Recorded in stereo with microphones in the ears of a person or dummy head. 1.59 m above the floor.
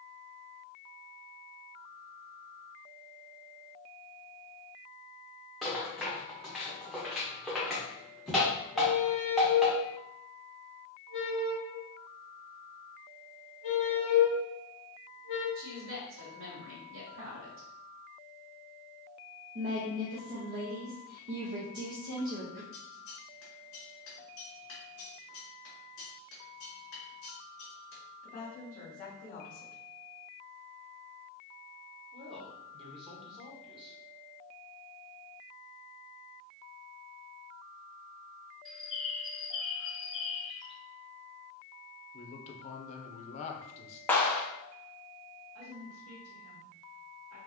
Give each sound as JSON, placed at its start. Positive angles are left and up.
{"t": 5.6, "sound": "a rattle", "side_deg": 5, "distance_m": 0.9}
{"t": 8.7, "sound": "a squeak", "side_deg": 45, "distance_m": 1.3}
{"t": 15.6, "sound": "a woman speaking", "side_deg": -85, "distance_m": 1.6}
{"t": 19.6, "sound": "a woman speaking", "side_deg": -45, "distance_m": 0.5}
{"t": 22.7, "sound": "scissors", "side_deg": 75, "distance_m": 1.5}
{"t": 28.2, "sound": "a woman speaking", "side_deg": 45, "distance_m": 1.0}
{"t": 32.1, "sound": "a woman speaking", "side_deg": -30, "distance_m": 0.9}
{"t": 38.6, "sound": "a bird", "side_deg": 0, "distance_m": 0.7}
{"t": 42.1, "sound": "a man speaking", "side_deg": 35, "distance_m": 0.6}
{"t": 44.1, "sound": "a clap", "side_deg": 15, "distance_m": 0.6}
{"t": 45.5, "sound": "a woman speaking", "side_deg": -85, "distance_m": 1.6}